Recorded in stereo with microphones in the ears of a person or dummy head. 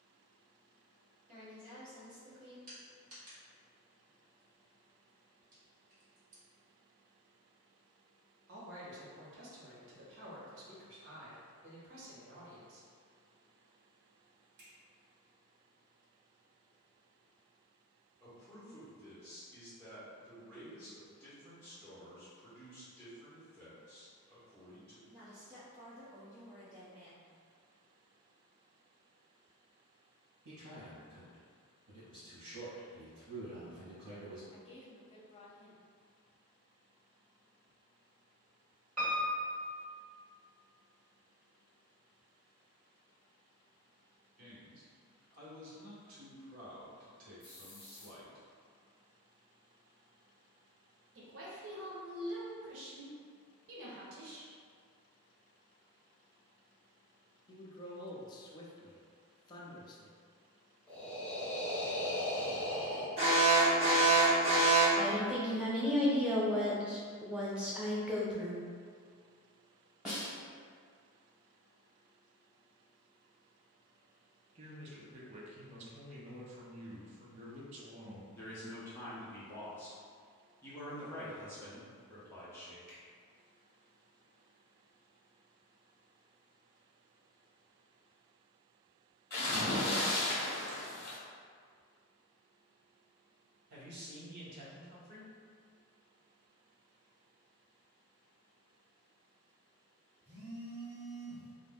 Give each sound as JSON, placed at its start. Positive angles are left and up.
{"t": 1.3, "sound": "a woman speaking", "side_deg": -40, "distance_m": 1.5}
{"t": 2.7, "sound": "crushing", "side_deg": -45, "distance_m": 1.5}
{"t": 8.5, "sound": "a man speaking", "side_deg": -65, "distance_m": 1.1}
{"t": 14.6, "sound": "a finger snap", "side_deg": -60, "distance_m": 1.4}
{"t": 18.2, "sound": "a man speaking", "side_deg": 0, "distance_m": 1.0}
{"t": 25.1, "sound": "a woman speaking", "side_deg": -20, "distance_m": 0.7}
{"t": 30.4, "sound": "a man speaking", "side_deg": -75, "distance_m": 0.9}
{"t": 34.5, "sound": "a woman speaking", "side_deg": 30, "distance_m": 0.5}
{"t": 39.0, "sound": "a piano", "side_deg": -5, "distance_m": 1.7}
{"t": 44.4, "sound": "a man speaking", "side_deg": -50, "distance_m": 1.2}
{"t": 47.4, "sound": "a hiss", "side_deg": 15, "distance_m": 0.6}
{"t": 51.1, "sound": "a woman speaking", "side_deg": -75, "distance_m": 0.9}
{"t": 57.5, "sound": "a man speaking", "side_deg": 25, "distance_m": 0.6}
{"t": 60.9, "sound": "breathing", "side_deg": 5, "distance_m": 0.9}
{"t": 63.2, "sound": "an alarm", "side_deg": -35, "distance_m": 1.3}
{"t": 65.0, "sound": "a woman speaking", "side_deg": -5, "distance_m": 0.5}
{"t": 70.0, "sound": "a snare drum", "side_deg": -5, "distance_m": 0.8}
{"t": 74.5, "sound": "a man speaking", "side_deg": -40, "distance_m": 0.7}
{"t": 78.4, "sound": "a man speaking", "side_deg": 15, "distance_m": 0.7}
{"t": 82.9, "sound": "a finger snap", "side_deg": -55, "distance_m": 1.4}
{"t": 89.3, "sound": "a splash", "side_deg": 20, "distance_m": 1.5}
{"t": 93.7, "sound": "a man speaking", "side_deg": -55, "distance_m": 1.5}
{"t": 100.2, "sound": "a phone buzzing", "side_deg": -10, "distance_m": 0.5}